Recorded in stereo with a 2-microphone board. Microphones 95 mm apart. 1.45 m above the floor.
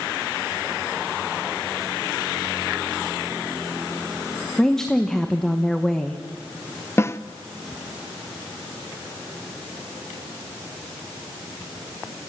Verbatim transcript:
Strange thing happened on their way.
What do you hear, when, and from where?
4.6 s a woman speaking: 5° left (ahead or behind), 1.2 m
7.0 s a snare drum: 30° left (ahead or behind), 0.6 m